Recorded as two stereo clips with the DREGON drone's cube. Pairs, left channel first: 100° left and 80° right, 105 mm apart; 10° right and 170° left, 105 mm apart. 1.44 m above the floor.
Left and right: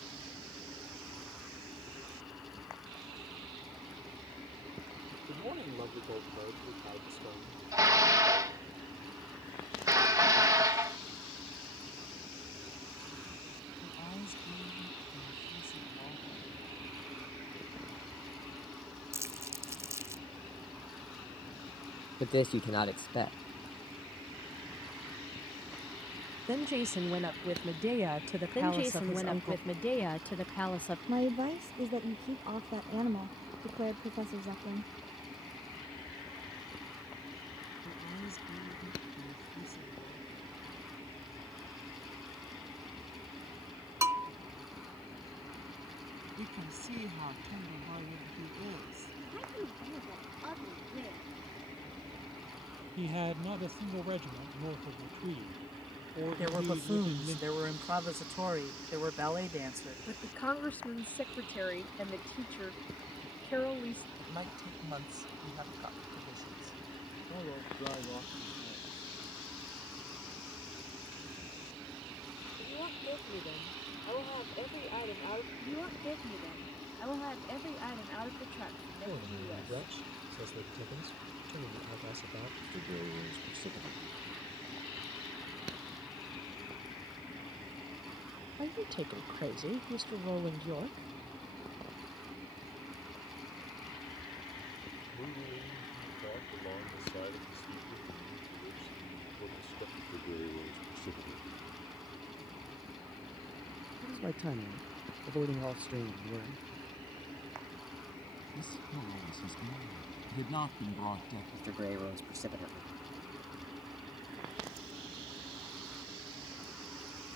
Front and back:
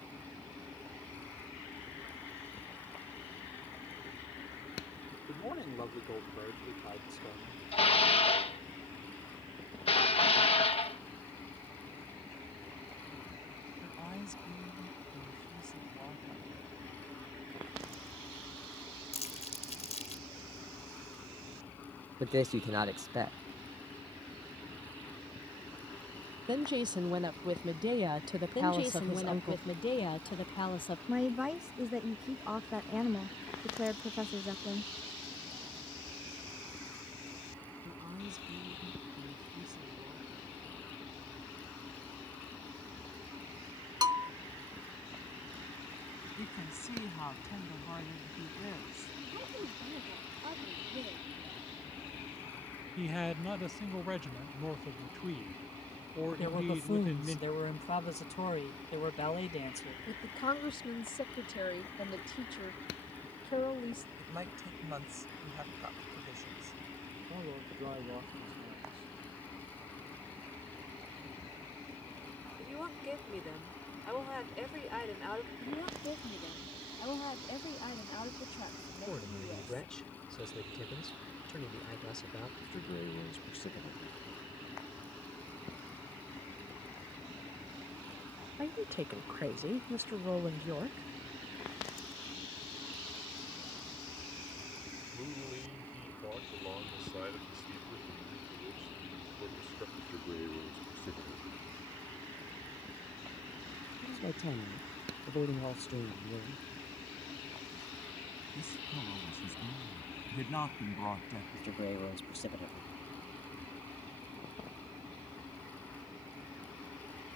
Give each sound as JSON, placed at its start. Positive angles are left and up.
{"t": 5.3, "sound": "a man speaking", "azimuth_deg": -60}
{"t": 7.7, "sound": "dishes clattering", "azimuth_deg": -20}
{"t": 13.8, "sound": "a woman speaking", "azimuth_deg": 70}
{"t": 19.1, "sound": "crumpling", "azimuth_deg": -15}
{"t": 22.2, "sound": "a man speaking", "azimuth_deg": 130}
{"t": 26.5, "sound": "a woman speaking", "azimuth_deg": -145}
{"t": 28.6, "sound": "a woman speaking", "azimuth_deg": 25}
{"t": 31.1, "sound": "a woman speaking", "azimuth_deg": -110}
{"t": 37.8, "sound": "a woman speaking", "azimuth_deg": 120}
{"t": 44.0, "sound": "a bell", "azimuth_deg": -140}
{"t": 46.4, "sound": "a woman speaking", "azimuth_deg": -75}
{"t": 49.2, "sound": "a woman speaking", "azimuth_deg": -160}
{"t": 53.0, "sound": "a man speaking", "azimuth_deg": -100}
{"t": 56.4, "sound": "a man speaking", "azimuth_deg": -15}
{"t": 60.1, "sound": "a woman speaking", "azimuth_deg": 25}
{"t": 64.2, "sound": "a woman speaking", "azimuth_deg": -130}
{"t": 67.3, "sound": "a man speaking", "azimuth_deg": 140}
{"t": 72.6, "sound": "a woman speaking", "azimuth_deg": 80}
{"t": 75.6, "sound": "a woman speaking", "azimuth_deg": 25}
{"t": 79.0, "sound": "a man speaking", "azimuth_deg": -95}
{"t": 82.6, "sound": "a man speaking", "azimuth_deg": -40}
{"t": 88.6, "sound": "a woman speaking", "azimuth_deg": -120}
{"t": 95.1, "sound": "a man speaking", "azimuth_deg": 85}
{"t": 100.0, "sound": "a man speaking", "azimuth_deg": 60}
{"t": 104.0, "sound": "a man speaking", "azimuth_deg": 0}
{"t": 108.5, "sound": "a woman speaking", "azimuth_deg": 60}
{"t": 111.5, "sound": "a man speaking", "azimuth_deg": -20}